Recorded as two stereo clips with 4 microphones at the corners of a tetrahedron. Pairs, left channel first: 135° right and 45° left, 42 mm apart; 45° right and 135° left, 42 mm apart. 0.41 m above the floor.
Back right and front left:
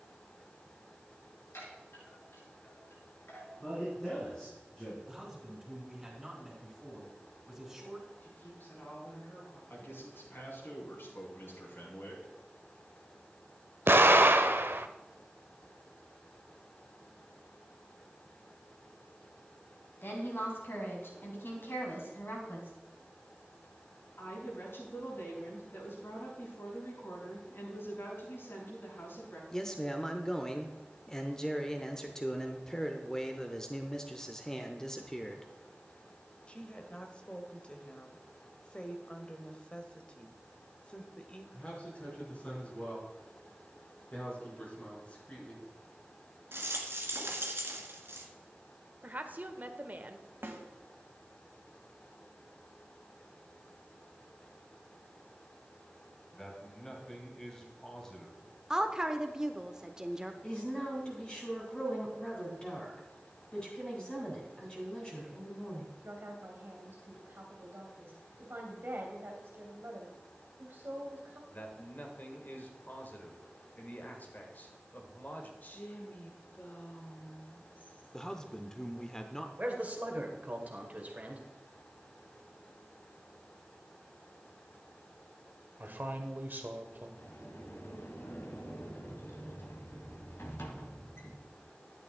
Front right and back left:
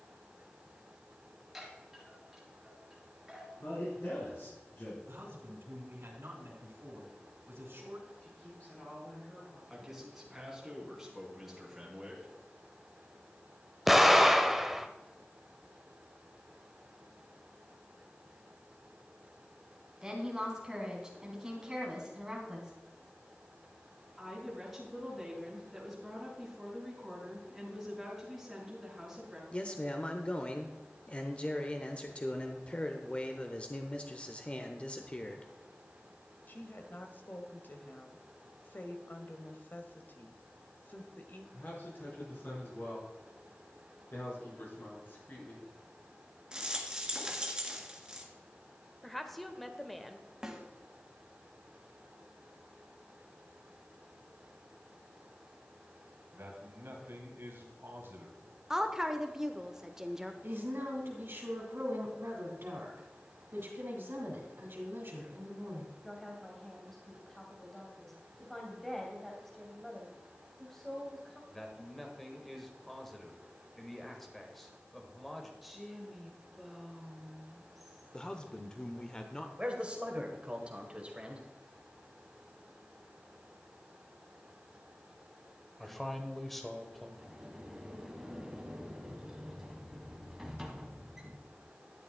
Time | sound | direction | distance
1.5 | a chime | 140° right | 5 m
3.6 | a man speaking | 60° right | 3.5 m
5.1 | a man speaking | 130° left | 3.5 m
8.2 | a woman speaking | 100° right | 5.5 m
9.7 | a man speaking | 140° right | 4 m
13.9 | an explosion | 50° left | 0.7 m
20.0 | a woman speaking | 150° right | 3 m
24.2 | a woman speaking | 135° right | 5.5 m
29.5 | a man speaking | 70° right | 0.8 m
36.5 | a woman speaking | 75° right | 1.4 m
41.5 | a man speaking | 80° right | 5 m
46.5 | a rattle | 65° left | 1.8 m
49.0 | a woman speaking | 40° left | 1.0 m
50.4 | a snare drum | 60° left | 1.7 m
56.3 | a man speaking | 150° left | 2.5 m
58.7 | a woman speaking | 85° left | 1.0 m
60.4 | a woman speaking | 160° left | 3 m
66.0 | a woman speaking | 40° left | 2.5 m
71.5 | a man speaking | 130° right | 1.9 m
75.6 | a woman speaking | 140° right | 1.4 m
78.1 | a man speaking | 80° right | 0.8 m
79.6 | a man speaking | 85° left | 1.6 m
85.8 | a man speaking | 40° left | 1.6 m
87.2 | a sliding door | 145° right | 1.5 m